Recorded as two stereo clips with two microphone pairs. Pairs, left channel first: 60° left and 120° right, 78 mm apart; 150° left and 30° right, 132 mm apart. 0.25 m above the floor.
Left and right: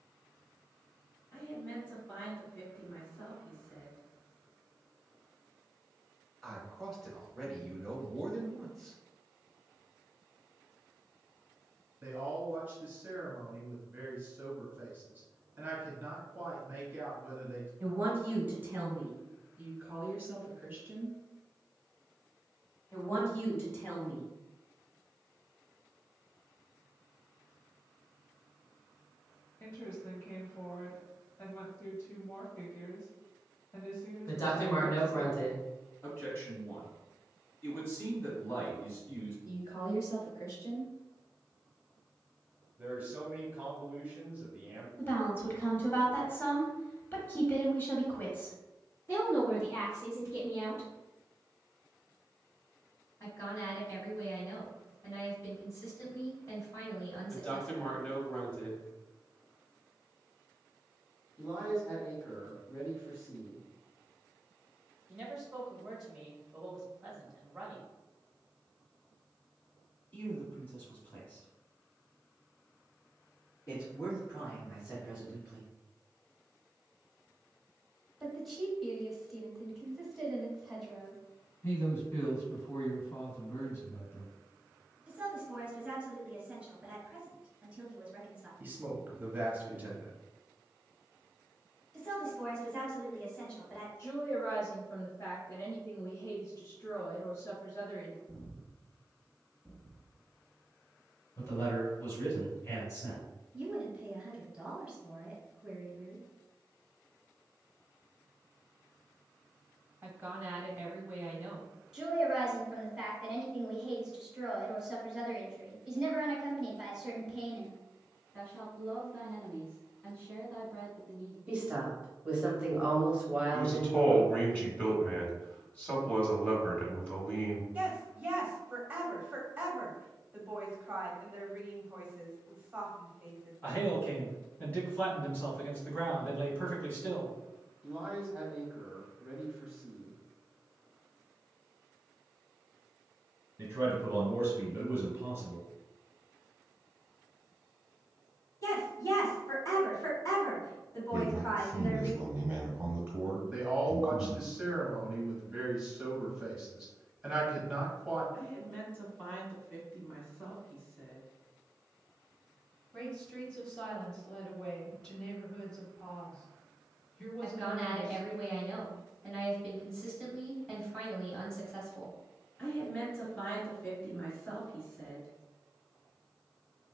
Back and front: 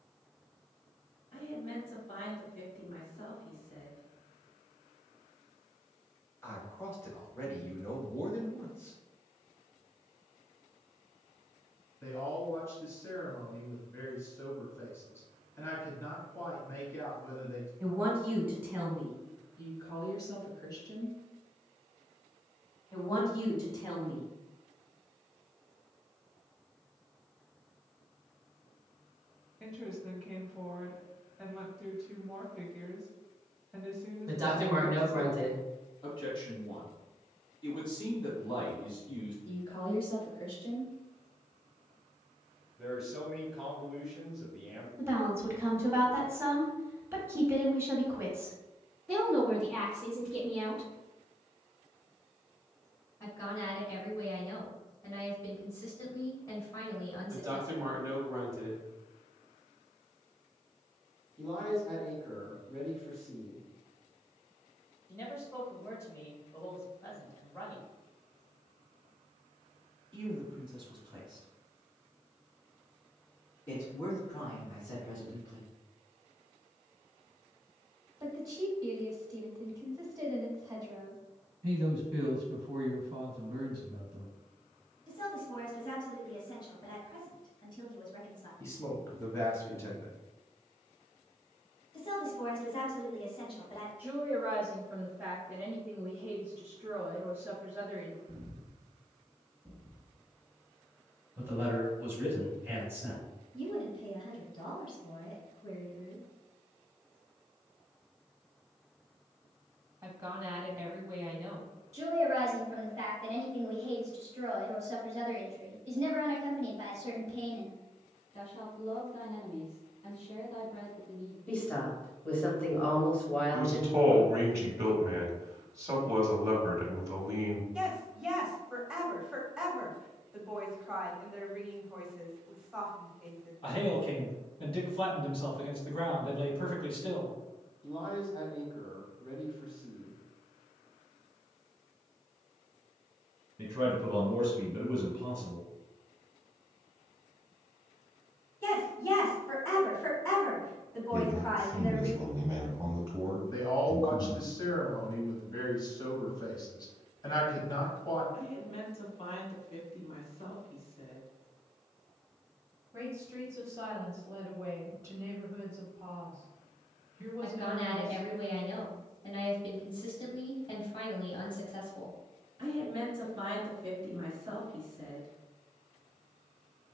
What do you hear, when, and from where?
1.3 s a woman speaking: 115° left, 1.6 m
6.4 s a man speaking: 135° left, 1.0 m
12.0 s a man speaking: 160° right, 1.1 m
17.8 s a woman speaking: 90° right, 1.4 m
19.6 s a woman speaking: straight behind, 1.4 m
22.9 s a woman speaking: 100° left, 1.3 m
29.6 s a woman speaking: 60° left, 1.0 m
34.3 s a man speaking: 25° left, 1.4 m
36.0 s a man speaking: 110° left, 1.7 m
39.5 s a woman speaking: 105° left, 1.9 m
42.8 s a man speaking: 110° right, 1.2 m
45.0 s a woman speaking: 25° left, 1.1 m
49.1 s a woman speaking: 70° left, 1.2 m
53.2 s a woman speaking: 95° left, 1.9 m
57.3 s a man speaking: straight ahead, 1.0 m
61.4 s a man speaking: 70° left, 1.7 m
65.1 s a man speaking: 170° left, 1.1 m
70.1 s a man speaking: 5° left, 1.5 m
73.7 s a man speaking: 95° left, 1.5 m
78.2 s a woman speaking: 30° right, 1.2 m
81.6 s a man speaking: 20° left, 1.6 m
85.1 s a woman speaking: 170° left, 1.4 m
88.6 s a man speaking: 160° right, 1.0 m
91.9 s a woman speaking: 130° left, 1.5 m
94.0 s a woman speaking: 35° left, 1.1 m
98.3 s breathing: 5° right, 0.7 m
101.4 s a man speaking: 35° left, 1.6 m
103.5 s a woman speaking: 165° left, 1.6 m
110.0 s a woman speaking: 70° right, 1.1 m
111.9 s a woman speaking: 40° right, 1.0 m
118.3 s a woman speaking: 130° left, 1.7 m
121.5 s a woman speaking: 145° right, 0.9 m
123.5 s a man speaking: 10° left, 1.0 m
127.7 s a woman speaking: 100° right, 1.0 m
133.6 s a man speaking: 120° left, 1.9 m
137.8 s a man speaking: 155° left, 1.4 m
143.6 s a man speaking: 85° right, 1.4 m
148.6 s a woman speaking: 85° left, 1.6 m
151.1 s a man speaking: 70° right, 1.1 m
153.5 s a man speaking: 160° left, 1.3 m
158.3 s a woman speaking: 125° left, 1.6 m
162.9 s a woman speaking: straight ahead, 1.0 m
167.4 s a woman speaking: 140° left, 1.7 m
172.6 s a woman speaking: straight ahead, 1.8 m